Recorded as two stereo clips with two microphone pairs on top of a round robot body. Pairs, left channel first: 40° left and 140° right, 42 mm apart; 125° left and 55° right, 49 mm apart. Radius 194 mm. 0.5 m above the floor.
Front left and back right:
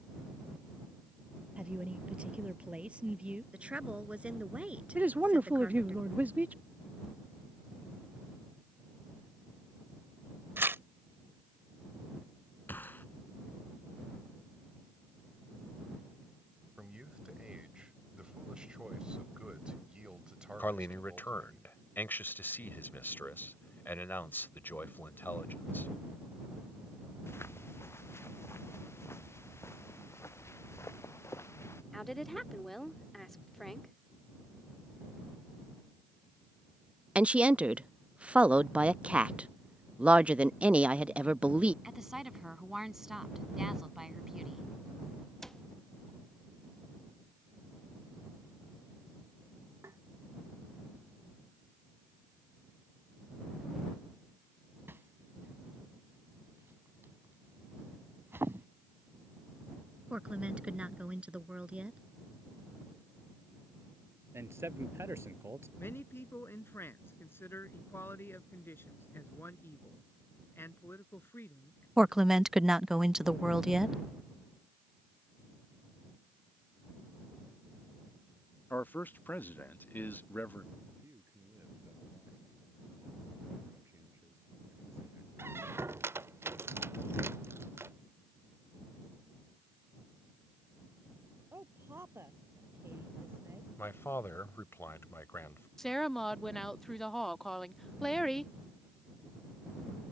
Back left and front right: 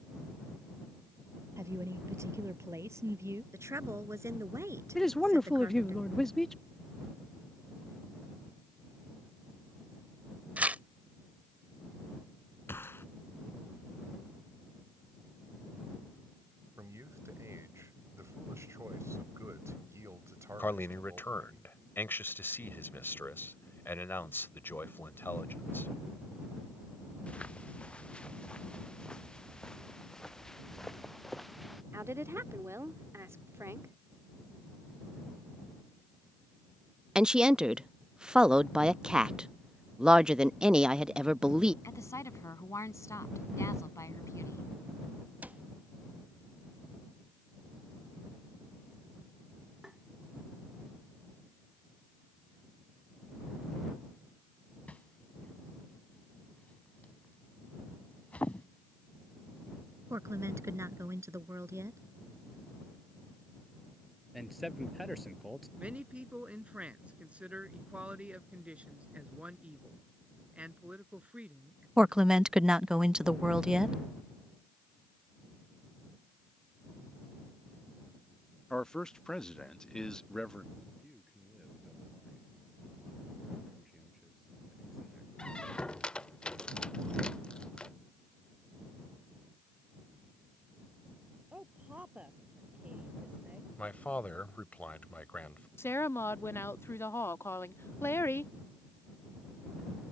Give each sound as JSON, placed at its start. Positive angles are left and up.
{"t": 1.6, "sound": "a woman speaking", "azimuth_deg": -75}
{"t": 3.5, "sound": "a woman speaking", "azimuth_deg": -75}
{"t": 5.0, "sound": "a man speaking", "azimuth_deg": -155}
{"t": 10.6, "sound": "tearing paper", "azimuth_deg": -115}
{"t": 12.7, "sound": "a gunshot", "azimuth_deg": 85}
{"t": 16.8, "sound": "a man speaking", "azimuth_deg": -70}
{"t": 20.6, "sound": "a man speaking", "azimuth_deg": 80}
{"t": 27.3, "sound": "footsteps", "azimuth_deg": 60}
{"t": 31.9, "sound": "a woman speaking", "azimuth_deg": -45}
{"t": 37.1, "sound": "a woman speaking", "azimuth_deg": -110}
{"t": 41.8, "sound": "a woman speaking", "azimuth_deg": 140}
{"t": 45.4, "sound": "a cupboard door", "azimuth_deg": -40}
{"t": 49.8, "sound": "tapping", "azimuth_deg": -135}
{"t": 54.9, "sound": "a whoosh", "azimuth_deg": -170}
{"t": 60.1, "sound": "a woman speaking", "azimuth_deg": -75}
{"t": 64.3, "sound": "a man speaking", "azimuth_deg": -145}
{"t": 65.8, "sound": "a man speaking", "azimuth_deg": 10}
{"t": 72.0, "sound": "a woman speaking", "azimuth_deg": -90}
{"t": 78.7, "sound": "a man speaking", "azimuth_deg": 50}
{"t": 81.0, "sound": "a man speaking", "azimuth_deg": -140}
{"t": 85.4, "sound": "a squeak", "azimuth_deg": -165}
{"t": 91.5, "sound": "a woman speaking", "azimuth_deg": -120}
{"t": 93.8, "sound": "a man speaking", "azimuth_deg": 65}
{"t": 95.8, "sound": "a woman speaking", "azimuth_deg": 120}